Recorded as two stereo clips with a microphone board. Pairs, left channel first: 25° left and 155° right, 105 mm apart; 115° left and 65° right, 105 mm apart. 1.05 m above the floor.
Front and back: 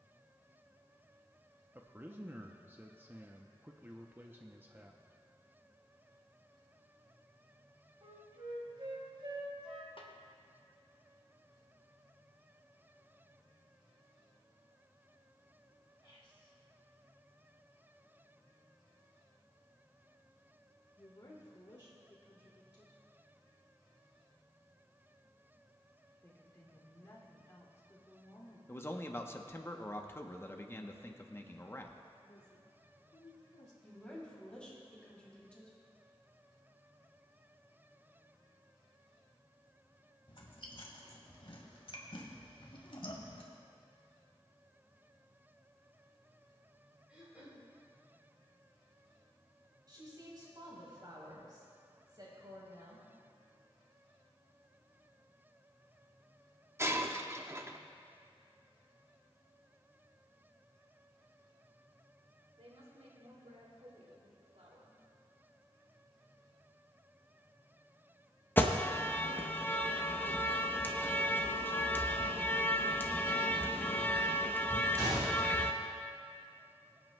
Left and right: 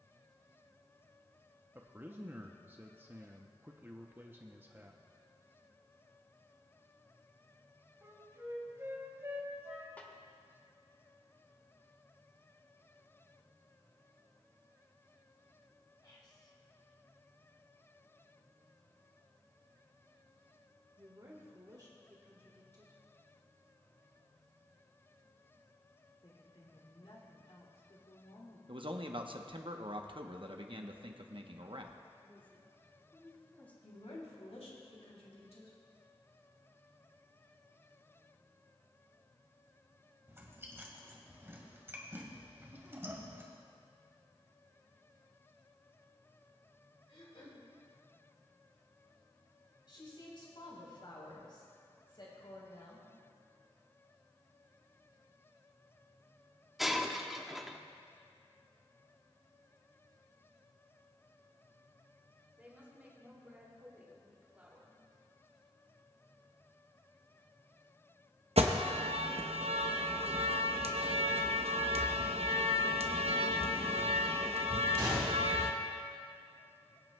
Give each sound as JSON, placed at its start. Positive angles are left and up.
{"t": 1.8, "sound": "a man speaking", "azimuth_deg": -115, "distance_m": 0.6}
{"t": 8.0, "sound": "a flute", "azimuth_deg": -130, "distance_m": 1.5}
{"t": 10.0, "sound": "a snare drum", "azimuth_deg": 40, "distance_m": 0.9}
{"t": 16.0, "sound": "whispering", "azimuth_deg": 65, "distance_m": 1.3}
{"t": 21.0, "sound": "a woman speaking", "azimuth_deg": -20, "distance_m": 1.3}
{"t": 26.2, "sound": "a woman speaking", "azimuth_deg": 85, "distance_m": 2.5}
{"t": 28.7, "sound": "a man speaking", "azimuth_deg": -40, "distance_m": 0.8}
{"t": 32.2, "sound": "a woman speaking", "azimuth_deg": 40, "distance_m": 2.0}
{"t": 33.8, "sound": "a woman speaking", "azimuth_deg": 105, "distance_m": 3.0}
{"t": 40.3, "sound": "chewing", "azimuth_deg": 0, "distance_m": 1.5}
{"t": 47.1, "sound": "throat clearing", "azimuth_deg": 125, "distance_m": 4.5}
{"t": 49.9, "sound": "a woman speaking", "azimuth_deg": 155, "distance_m": 4.0}
{"t": 56.8, "sound": "breaking glass", "azimuth_deg": -150, "distance_m": 0.6}
{"t": 62.6, "sound": "a woman speaking", "azimuth_deg": -140, "distance_m": 2.5}
{"t": 68.6, "sound": "an alarm", "azimuth_deg": -50, "distance_m": 0.8}
{"t": 75.0, "sound": "a gunshot", "azimuth_deg": -105, "distance_m": 2.5}